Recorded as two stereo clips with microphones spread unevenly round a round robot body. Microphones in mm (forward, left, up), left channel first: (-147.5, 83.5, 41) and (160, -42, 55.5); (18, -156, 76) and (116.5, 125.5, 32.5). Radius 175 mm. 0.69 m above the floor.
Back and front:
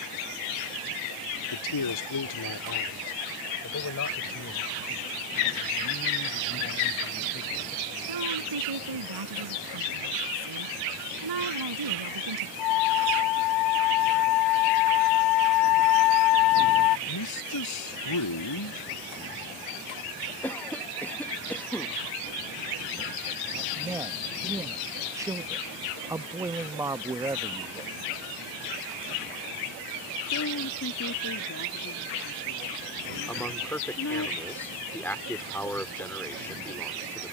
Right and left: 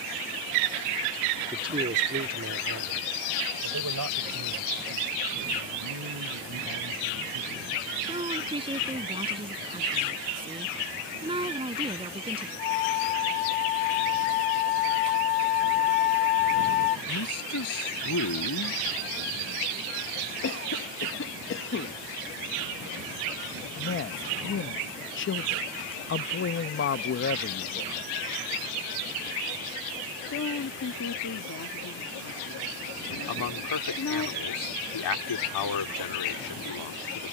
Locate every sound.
1.5 s a man speaking: 145° left; by 9.1 s 95° left
8.1 s a woman speaking: 5° right
12.6 s a flute: straight behind
17.1 s a man speaking: 160° right
20.4 s a cough: 125° right
23.8 s a man speaking: 100° right
30.3 s a woman speaking: 160° right
33.3 s a man speaking: 120° right